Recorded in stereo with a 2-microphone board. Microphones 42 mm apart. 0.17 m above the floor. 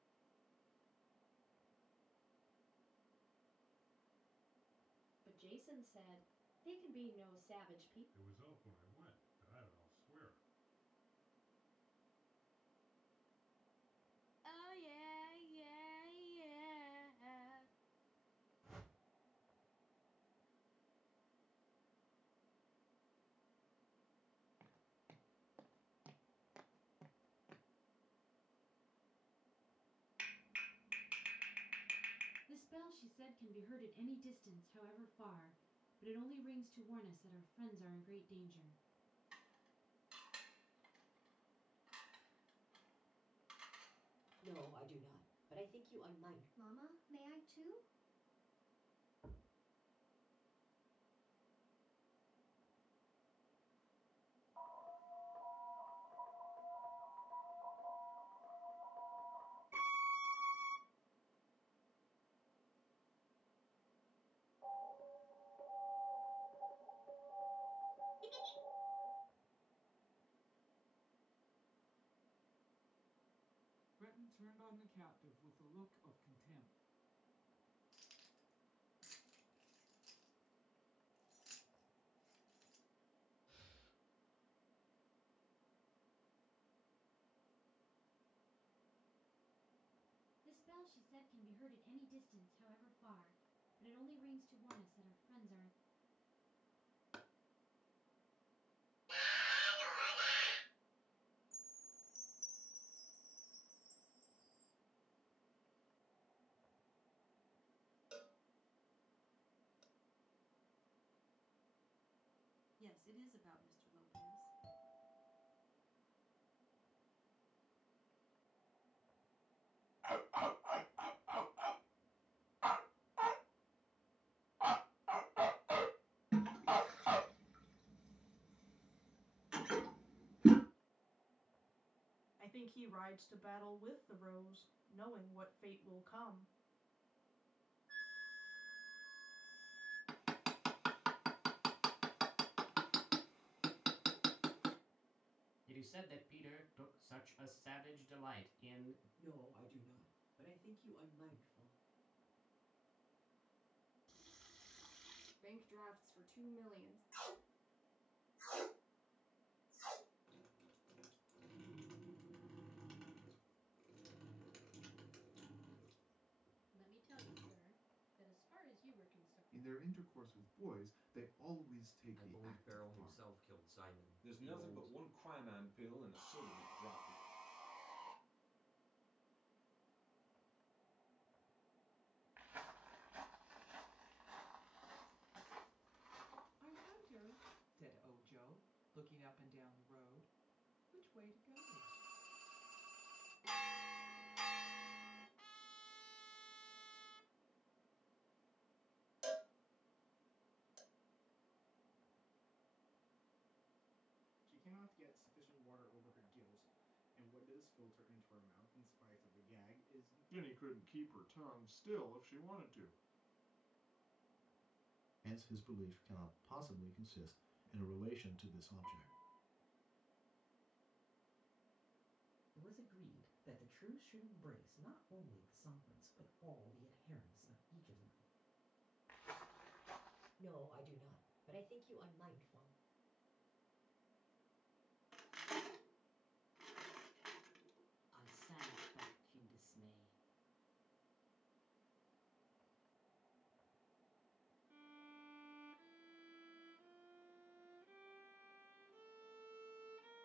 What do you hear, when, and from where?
5.2 s a woman speaking: 10° left (ahead or behind), 3.5 m
8.1 s a man speaking: 25° right (ahead or behind), 1.8 m
14.4 s singing: 20° left (ahead or behind), 0.6 m
18.6 s a whoosh: 10° left (ahead or behind), 1.6 m
24.6 s footsteps: 85° right, 1.0 m; by 27.7 s 20° left (ahead or behind), 0.9 m
30.2 s a clap: 30° right (ahead or behind), 0.9 m
32.5 s a woman speaking: 20° left (ahead or behind), 2 m
39.3 s dishes clattering: 20° right (ahead or behind), 0.9 m
44.4 s a woman speaking: 15° left (ahead or behind), 3.5 m
46.6 s a woman speaking: 5° left (ahead or behind), 2 m
49.2 s a thud: centre (ahead or behind), 2.5 m
54.6 s an alarm: 10° right (ahead or behind), 2 m
59.7 s a violin: 75° right (ahead or behind), 0.6 m
64.6 s an alarm: 25° left (ahead or behind), 1.7 m
68.2 s a giggle: 10° left (ahead or behind), 1.2 m
74.0 s a man speaking: 10° right (ahead or behind), 1.6 m
77.9 s keys jangling: centre (ahead or behind), 1.2 m
83.5 s breathing: 20° left (ahead or behind), 2.5 m
90.5 s a woman speaking: 20° left (ahead or behind), 2.5 m
94.7 s chopping: 10° right (ahead or behind), 1.2 m
99.1 s a shout: 10° left (ahead or behind), 1.9 m
101.5 s a chime: 15° right (ahead or behind), 1.3 m
108.1 s a cowbell: 15° right (ahead or behind), 0.8 m
112.8 s a woman speaking: 25° right (ahead or behind), 1.1 m
114.1 s a doorbell: 20° left (ahead or behind), 1.5 m
120.0 s a dog barking: 45° right (ahead or behind), 1.2 m
126.3 s a toilet flushing: 20° right (ahead or behind), 0.7 m
132.4 s a woman speaking: 30° left (ahead or behind), 1.4 m
137.9 s a flute: 15° left (ahead or behind), 2.5 m
140.1 s hammering: centre (ahead or behind), 0.7 m
145.7 s a man speaking: 5° left (ahead or behind), 1.4 m
149.2 s a woman speaking: 10° left (ahead or behind), 2.5 m
154.1 s a running tap: 15° left (ahead or behind), 0.8 m
155.4 s a woman speaking: 15° right (ahead or behind), 1.4 m
157.1 s tape being pulled: 35° left (ahead or behind), 1.2 m
160.3 s dripping: centre (ahead or behind), 1.6 m
166.7 s a woman speaking: 10° right (ahead or behind), 2.5 m
169.5 s a man speaking: centre (ahead or behind), 1.4 m
172.2 s a man speaking: 5° left (ahead or behind), 2 m
174.2 s a man speaking: 5° right (ahead or behind), 2.5 m
176.1 s sawing: 15° right (ahead or behind), 1.1 m
182.4 s footsteps: 50° right (ahead or behind), 1.1 m; by 187.6 s 5° right (ahead or behind), 3.5 m
186.6 s a woman speaking: 30° right (ahead or behind), 1.5 m
191.6 s a phone ringing: 5° left (ahead or behind), 3 m
193.4 s a bell: 10° right (ahead or behind), 1.1 m
195.4 s a trumpet: 25° left (ahead or behind), 0.5 m
199.2 s a cowbell: 15° right (ahead or behind), 1.4 m
204.5 s a man speaking: 10° right (ahead or behind), 1.7 m
210.3 s a man speaking: 5° left (ahead or behind), 1.0 m
215.2 s a man speaking: 5° right (ahead or behind), 1.0 m
218.8 s a piano: 15° right (ahead or behind), 1.2 m
222.6 s a man speaking: 15° left (ahead or behind), 1.9 m
229.1 s footsteps: 45° left (ahead or behind), 0.8 m; by 230.3 s 20° left (ahead or behind), 1.2 m
230.4 s a woman speaking: 15° left (ahead or behind), 3.5 m
235.1 s cutlery clinking: 5° right (ahead or behind), 0.6 m
238.1 s a man speaking: 10° left (ahead or behind), 1.1 m
244.7 s a violin: 60° right (ahead or behind), 0.6 m